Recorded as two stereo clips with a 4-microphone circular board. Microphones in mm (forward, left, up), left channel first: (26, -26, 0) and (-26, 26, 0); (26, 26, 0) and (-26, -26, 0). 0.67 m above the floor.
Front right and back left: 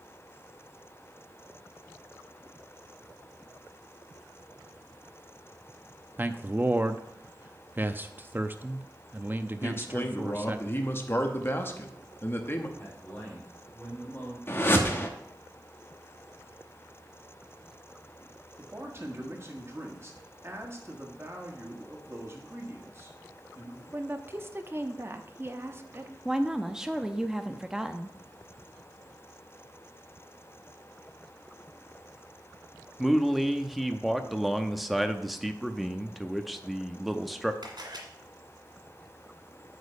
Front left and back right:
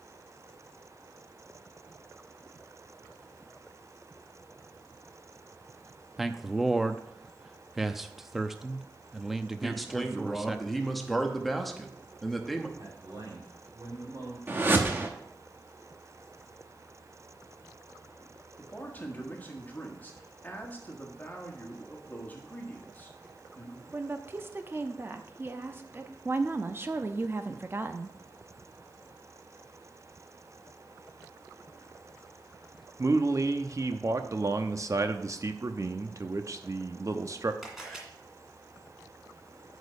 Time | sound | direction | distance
6.2 | a man speaking | 140° left | 0.5 m
9.6 | a man speaking | 40° right | 0.8 m
12.8 | a man speaking | 105° right | 2.5 m
14.5 | a whoosh | 85° right | 1.0 m
18.6 | a man speaking | 100° left | 1.5 m
23.9 | a woman speaking | straight behind | 0.7 m
26.2 | a woman speaking | 150° right | 0.6 m
33.0 | a man speaking | 135° right | 0.6 m
37.6 | a camera shutter | 140° left | 2 m